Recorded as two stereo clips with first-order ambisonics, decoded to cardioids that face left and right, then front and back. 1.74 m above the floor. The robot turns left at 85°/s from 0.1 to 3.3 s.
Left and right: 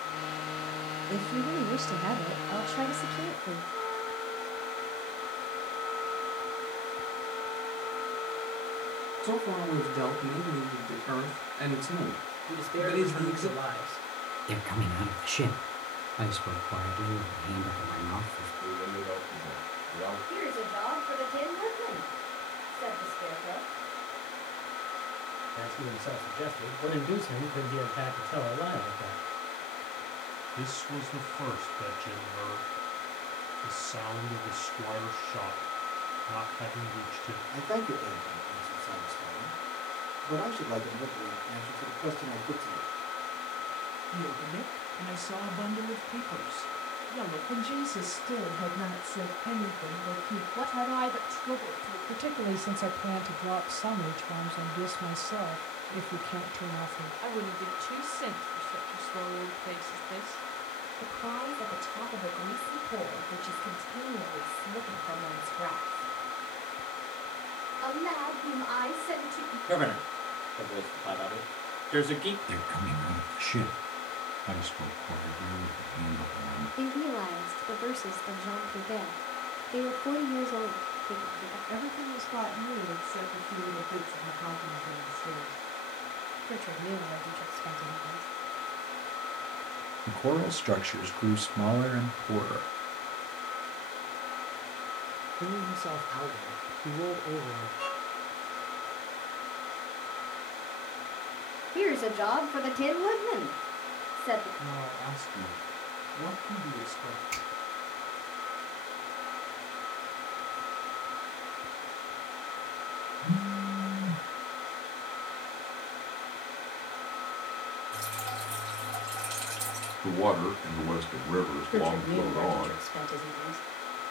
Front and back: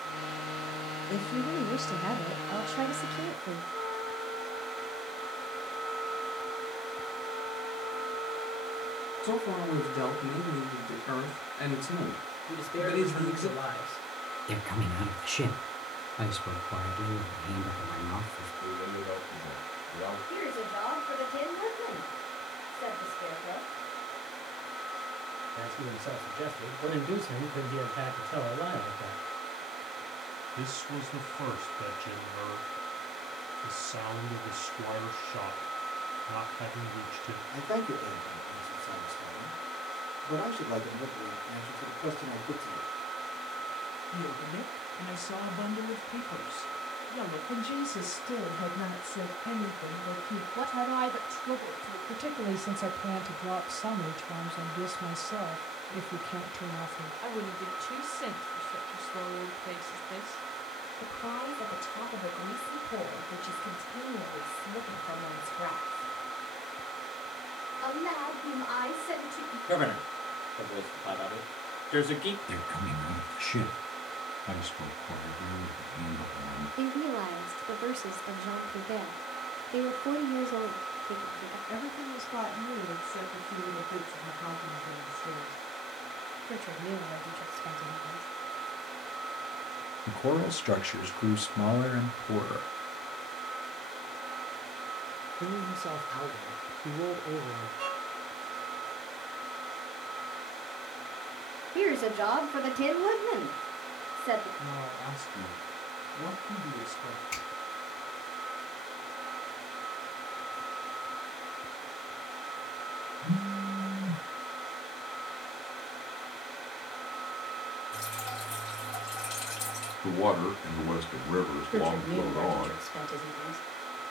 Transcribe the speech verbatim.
If you really wish to have it, I'll try to secure it for you. So far we've dealt mainly with the Earth and its moon. We despair of the lives. They're coming out of the ship. I spoke quietly with a hand over my mouth. Here's a job for the Tin Woodman, said the Scarecrow. As he himself suggested, what inducement could he have had to tell a lie like that? This was the first that Jim heard. The sound of the squire's shot, not having reached him. I thank you, Anton, answered Simon Stein. But I should like a literal answer to the question I put to you. He opened it, and I saw a bundle of papers. Yellow. And Jesus still had not said anything but he. What had I but trouble, particularly since I plan to drop summer charms on this myself, if we can't turn off her. I wouldn't give two cents for such a slow old place as this. The prize at the top of a greasy pole, which is continually slipping from one's grasp. A lad whom I sent to... Governor, the voice replied out of it. There's a geek... They're coming out of the ship. I spoke quietly with the hand over them. They realized the verses of Jean Prouvaire. They were forty years old. Everything was quite new except a few little bits of mahogany on the stairs. Richard realized which expensive it was. The coral structures grew smaller and poorer. Bringing himself out of it, he rolled over. Here's a job for the Tin Woodman, said the... Now I ask you, what do you expect? The water in the western rivers long flowed on.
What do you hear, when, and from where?
1.1 s a woman speaking: 10° right, 0.5 m; by 3.6 s 160° left, 0.5 m
3.7 s a trumpet: 55° right, 1.6 m
9.2 s a man speaking: 20° right, 2.5 m
12.5 s a man speaking: 50° right, 1.1 m
14.5 s a man speaking: 90° right, 0.7 m
18.6 s a man speaking: 15° right, 1.7 m
20.3 s a woman speaking: 50° right, 1.6 m
25.6 s a man speaking: 130° left, 0.8 m
30.6 s a man speaking: 170° right, 0.8 m
37.5 s a man speaking: 30° right, 1.5 m
44.1 s a woman speaking: 15° right, 0.7 m
47.5 s a woman speaking: 5° left, 1.2 m
50.5 s a woman speaking: 165° right, 0.7 m
52.1 s a woman speaking: 100° right, 0.7 m
57.2 s a woman speaking: 105° right, 0.6 m
61.0 s a woman speaking: 5° left, 1.2 m
67.8 s a woman speaking: 40° right, 2.5 m
69.7 s a man speaking: 20° right, 1.2 m
72.5 s a man speaking: 70° right, 1.4 m
76.8 s a woman speaking: 160° left, 0.6 m
81.7 s a woman speaking: 40° right, 2.5 m
86.5 s a woman speaking: 120° right, 0.6 m
90.1 s a man speaking: 35° right, 0.7 m
95.4 s a man speaking: 150° right, 0.6 m
97.8 s a violin: 145° left, 0.7 m
101.8 s a woman speaking: 160° left, 0.7 m
104.6 s a man speaking: 55° right, 2.5 m
107.3 s a finger snap: 45° right, 3 m
113.2 s a phone buzzing: 115° left, 0.9 m
117.9 s dripping: 55° right, 3.5 m
120.0 s a man speaking: straight ahead, 0.9 m
121.7 s a woman speaking: 100° left, 0.8 m